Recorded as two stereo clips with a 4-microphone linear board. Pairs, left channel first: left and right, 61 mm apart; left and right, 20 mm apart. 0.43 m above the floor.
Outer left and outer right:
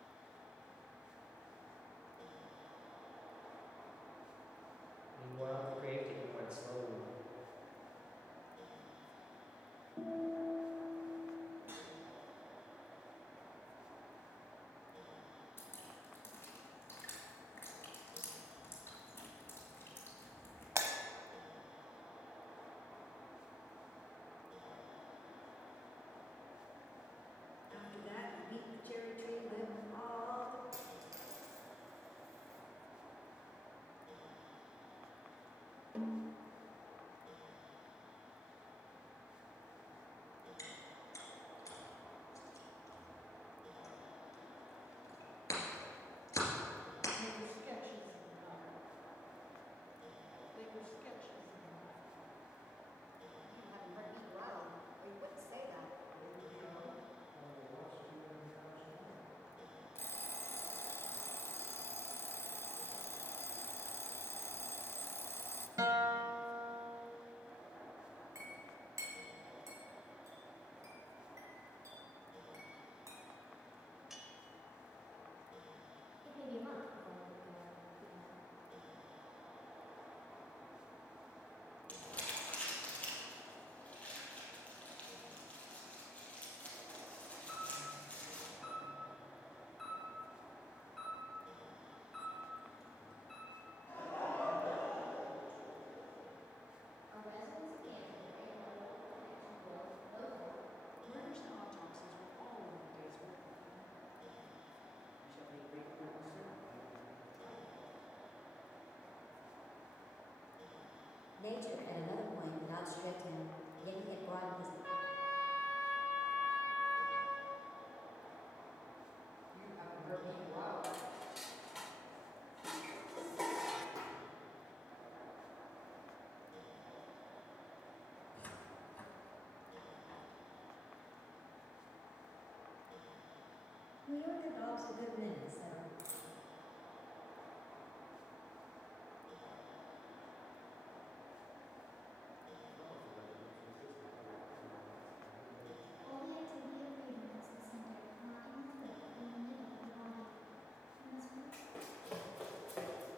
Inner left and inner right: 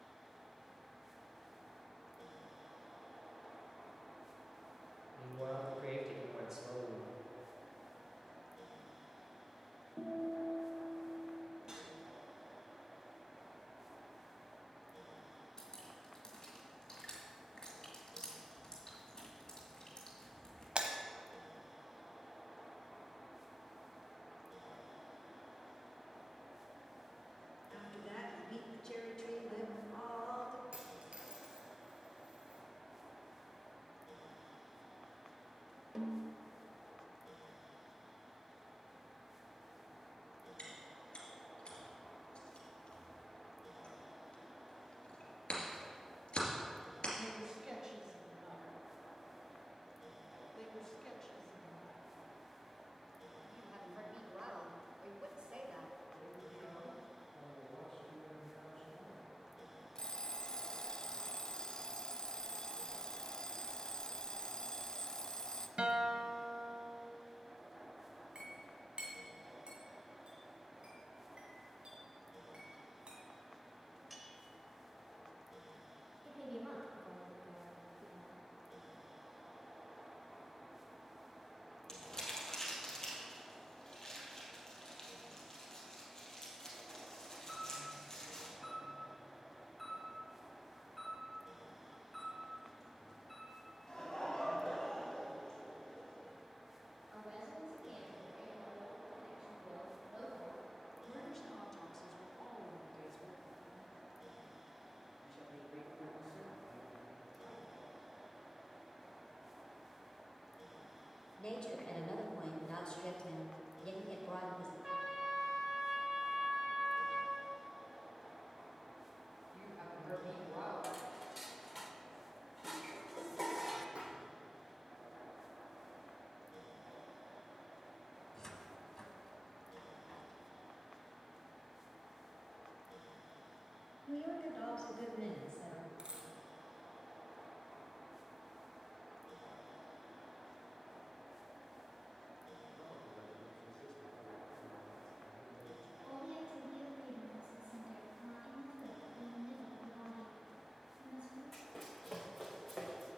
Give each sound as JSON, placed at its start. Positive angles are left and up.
{"t": 5.2, "sound": "a man speaking", "side_deg": -20, "distance_m": 1.2}
{"t": 10.0, "sound": "a guitar", "side_deg": -45, "distance_m": 1.5}
{"t": 11.6, "sound": "a whoosh", "side_deg": -35, "distance_m": 2.5}
{"t": 15.6, "sound": "dripping", "side_deg": 40, "distance_m": 2.0}
{"t": 20.8, "sound": "breaking glass", "side_deg": -60, "distance_m": 0.9}
{"t": 27.7, "sound": "a woman speaking", "side_deg": 30, "distance_m": 1.7}
{"t": 30.7, "sound": "a dropped coin", "side_deg": -85, "distance_m": 2.0}
{"t": 36.0, "sound": "a snare drum", "side_deg": -25, "distance_m": 1.3}
{"t": 40.6, "sound": "chewing", "side_deg": 65, "distance_m": 2.5}
{"t": 47.2, "sound": "a man speaking", "side_deg": -35, "distance_m": 1.9}
{"t": 50.5, "sound": "a man speaking", "side_deg": 25, "distance_m": 0.9}
{"t": 53.5, "sound": "a woman speaking", "side_deg": -60, "distance_m": 1.4}
{"t": 56.1, "sound": "a man speaking", "side_deg": 25, "distance_m": 2.5}
{"t": 60.0, "sound": "an alarm clock", "side_deg": 40, "distance_m": 0.5}
{"t": 65.8, "sound": "a guitar", "side_deg": -75, "distance_m": 0.7}
{"t": 68.3, "sound": "a clink", "side_deg": -60, "distance_m": 2.5}
{"t": 74.1, "sound": "a bell", "side_deg": -5, "distance_m": 1.2}
{"t": 76.2, "sound": "a woman speaking", "side_deg": -15, "distance_m": 3.0}
{"t": 81.9, "sound": "crumpling", "side_deg": 25, "distance_m": 2.5}
{"t": 87.5, "sound": "a camera shutter", "side_deg": 5, "distance_m": 3.0}
{"t": 93.9, "sound": "laughter", "side_deg": 35, "distance_m": 3.0}
{"t": 97.1, "sound": "a woman speaking", "side_deg": -35, "distance_m": 2.5}
{"t": 101.0, "sound": "a woman speaking", "side_deg": 15, "distance_m": 1.4}
{"t": 105.2, "sound": "a man speaking", "side_deg": 0, "distance_m": 1.5}
{"t": 111.4, "sound": "a woman speaking", "side_deg": 55, "distance_m": 1.6}
{"t": 114.8, "sound": "a trumpet", "side_deg": -25, "distance_m": 4.0}
{"t": 119.5, "sound": "a woman speaking", "side_deg": -70, "distance_m": 3.0}
{"t": 120.8, "sound": "dishes clattering", "side_deg": -5, "distance_m": 0.8}
{"t": 124.0, "sound": "a thud", "side_deg": -80, "distance_m": 3.0}
{"t": 128.3, "sound": "a cupboard door", "side_deg": 30, "distance_m": 0.9}
{"t": 134.0, "sound": "a woman speaking", "side_deg": 50, "distance_m": 2.5}
{"t": 136.0, "sound": "a dropped coin", "side_deg": -60, "distance_m": 1.2}
{"t": 142.8, "sound": "a man speaking", "side_deg": 35, "distance_m": 1.3}
{"t": 146.1, "sound": "a woman speaking", "side_deg": -70, "distance_m": 3.5}
{"t": 151.5, "sound": "running footsteps", "side_deg": 15, "distance_m": 2.5}